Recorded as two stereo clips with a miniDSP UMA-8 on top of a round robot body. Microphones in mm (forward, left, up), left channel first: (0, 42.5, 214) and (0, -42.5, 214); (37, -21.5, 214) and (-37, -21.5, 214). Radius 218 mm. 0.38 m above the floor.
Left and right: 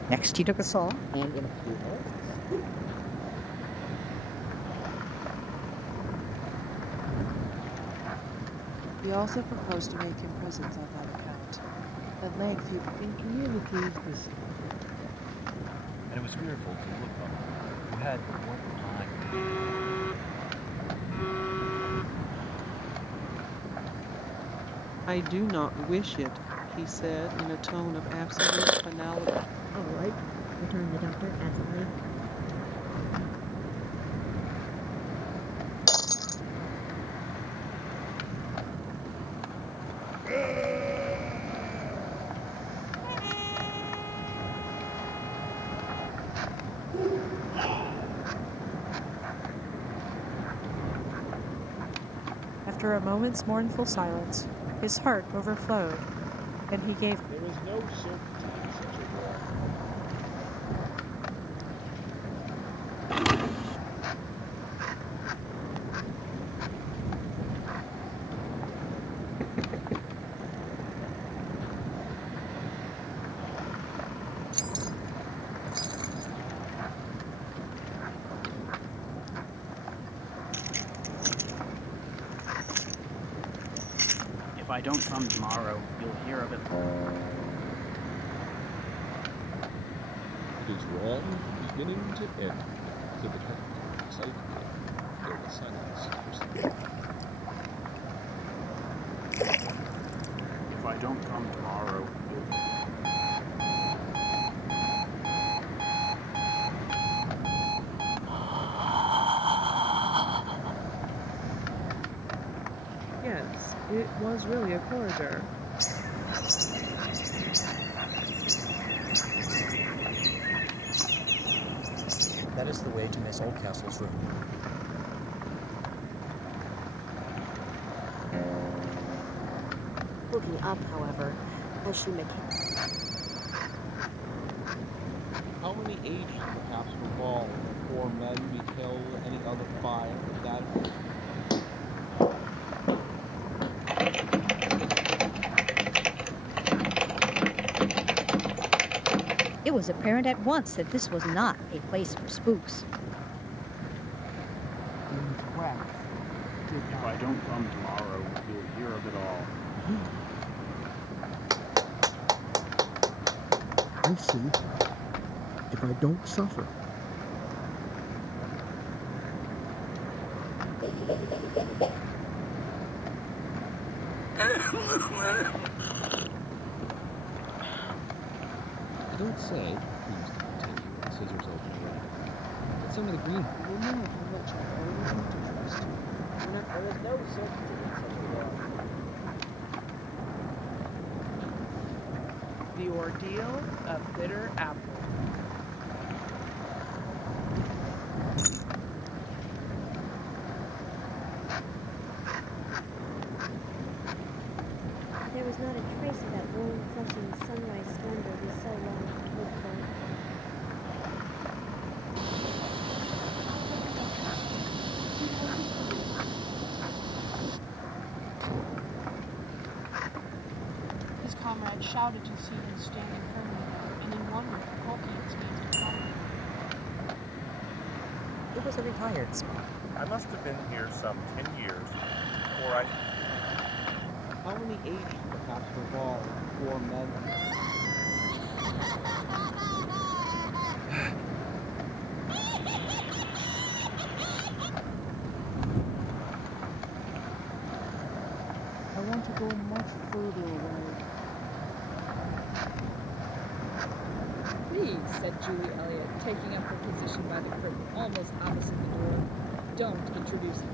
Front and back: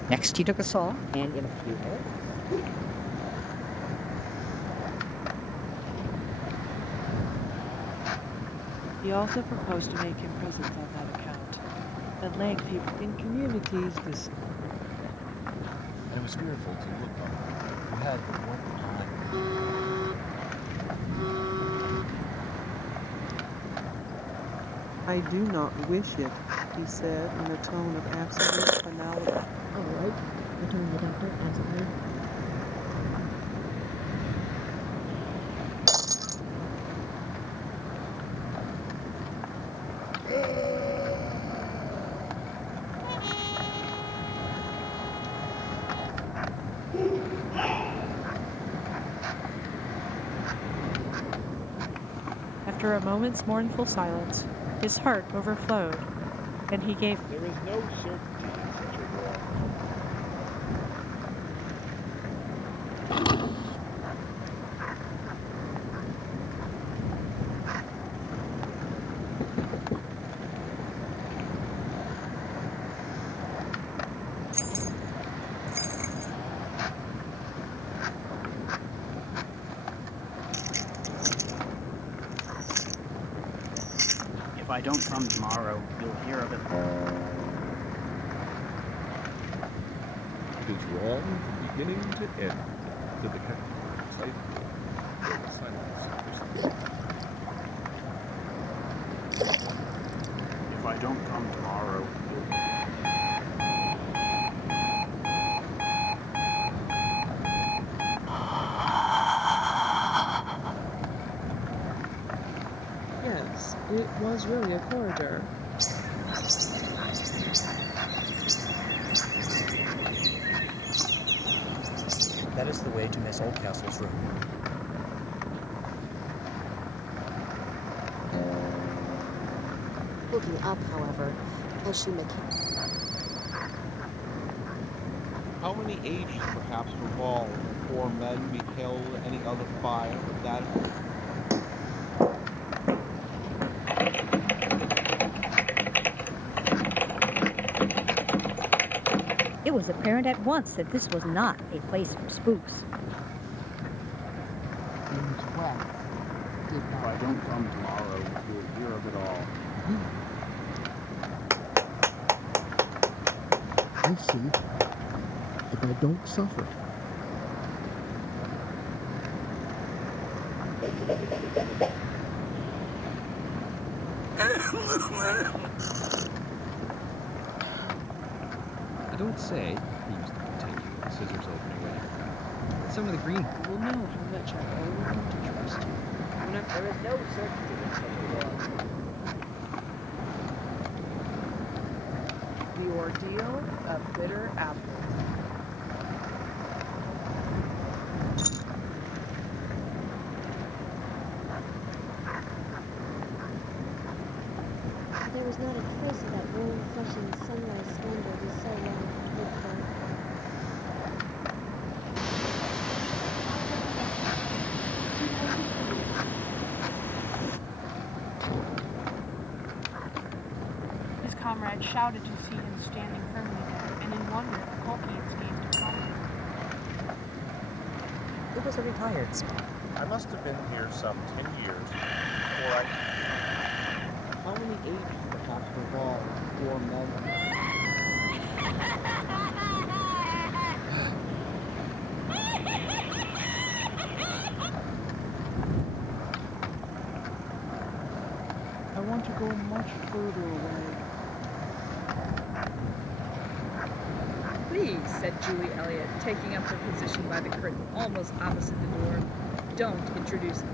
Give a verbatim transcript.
Next to the Quezon, and in a few minutes. He also proposed to make him present on that account. At length he In communities, this and it was fearful to look on him, who had but one eye in him. I do not wish it, he said in a tone of absolute finality. All right, returned the doctor absently. After a moment's mournful silence, his heart overflowed, and he gave There is no certainty in such a war. If I don't come tomorrow, you'll hear of it. "It is wrong from beginning to end," said the caterpillar excitedly. There was silence for some minutes. If I don't come tomorrow, you'll... Yes, it was really a corridor. That is the way to Miss Oldcastle's room. Looking up, however, as she mecha- How many ages perhaps revolve before men beheld any other fire but that of It was apparent at once that this was not a place for spooks. Whose wax did not. If I don't come tomorrow, you'll hear of it all. I see. If I don't suffer. I don't say, he used to continue, with the scissors opening ready to cut, that some of the green... You will know how much I've always come to trust you. When I... There is no certainty in such a war. The Ordeal of Bitter Apple. But there was not a trace of that warm, flushing sunrise splendor we so long had hoped for. His comrades shouted to see him standing firmly there, and in wonder the Colchians gazed upon him. It was a retired spot. I must have been here some ten years before I... How many ages perhaps revolve before men... I want to go much further away. Please, said Julie Elliott, taking up her position by the curtain almost opposite the door. Don't introduce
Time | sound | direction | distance
0.1 | a man speaking | 115° right | ?
2.5 | a whoosh | 30° right | ?
9.0 | a woman speaking | 55° right | ?
13.0 | a man speaking | 95° right | ?
16.1 | a man speaking | 20° left | ?
19.2 | a phone buzzing | 160° left | ?
25.1 | a woman speaking | 175° right | ?
28.4 | a gasp | 150° right | ?
29.7 | a woman speaking | 160° right | ?
35.9 | breaking glass | 135° left | ?
40.2 | a shout | 10° right | ?
43.0 | a trumpet | 30° left | ?
46.9 | a shout | 75° right | ?
52.7 | a woman speaking | 130° right | ?
57.3 | a man speaking | 65° right | ?
63.1 | a thud | 5° right | ?
69.4 | knocking | 5° right | ?
74.5 | keys jangling | 125° right | ?
80.5 | keys jangling | 140° right | ?
84.6 | a man speaking | 145° right | ?
86.7 | a guitar | 70° left | ?
90.6 | a man speaking | 120° right | ?
96.5 | a splash | 150° left | ?
100.7 | a man speaking | 45° right | ?
102.5 | an alarm clock | 115° right | ?
108.3 | breathing | 95° right | ?
113.2 | a woman speaking | 25° right | ?
115.8 | a bird | 145° left | ?
122.6 | a man speaking | 45° right | ?
128.3 | a guitar | 25° right | ?
130.3 | a woman speaking | 150° right | ?
132.5 | a ringtone | 175° right | ?
135.6 | a man speaking | 85° right | ?
140.8 | footsteps | 130° left | ?
143.9 | typing on a keyboard | 25° right | ?
149.7 | a woman speaking | 160° left | ?
155.1 | a woman speaking | 30° left | ?
156.9 | a man speaking | 15° left | ?
159.8 | breathing | 150° left | ?
161.5 | a clap | 130° right | ?
164.0 | a man speaking | straight ahead | ?
170.8 | a whoosh | 80° left | ?
174.4 | a cough | 145° left | ?
175.8 | a gasp | 150° left | ?
179.1 | a man speaking | 90° left | ?
183.6 | a woman speaking | 85° left | ?
186.7 | a man speaking | 105° left | ?
192.7 | a woman speaking | 160° left | ?
198.4 | keys jangling | 35° left | ?
205.3 | a woman speaking | 150° right | ?
212.2 | footsteps | 85° right | ?
218.4 | a gunshot | 40° right | ?
221.2 | a woman speaking | 65° right | ?
225.7 | a bicycle bell | 25° right | ?
228.6 | a man speaking | 140° right | ?
230.0 | a man speaking | 30° left | ?
231.9 | a camera shutter | 90° right | ?
234.4 | a man speaking | 5° right | ?
237.2 | crying | 115° right | ?
240.9 | a gasp | 170° right | ?
242.3 | laughter | 110° right | ?
248.9 | a woman speaking | 70° left | ?
254.7 | a woman speaking | 100° right | ?